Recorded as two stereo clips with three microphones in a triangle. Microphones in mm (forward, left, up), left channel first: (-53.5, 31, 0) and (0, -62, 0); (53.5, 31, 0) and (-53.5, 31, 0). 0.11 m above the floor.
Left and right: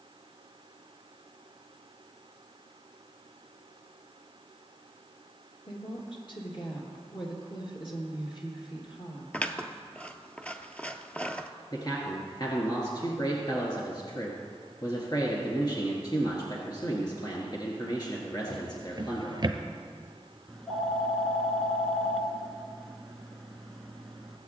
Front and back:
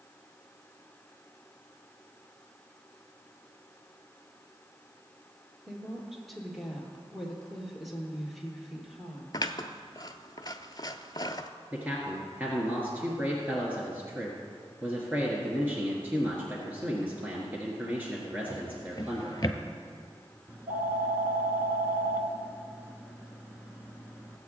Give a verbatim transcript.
They walked to the gap, where the cliff is only a few feet high. The captain, having lost two brave fellows of his troop, was afraid of diminishing it too much by pursuing this plan to get information of the residence of their plunderer.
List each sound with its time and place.
5.7 s a woman speaking: 90° left, 2.5 m
9.3 s scissors: 45° left, 0.5 m
11.7 s a man speaking: 115° left, 1.6 m
18.5 s a drawer: 40° right, 0.8 m
20.5 s a phone ringing: 155° right, 0.8 m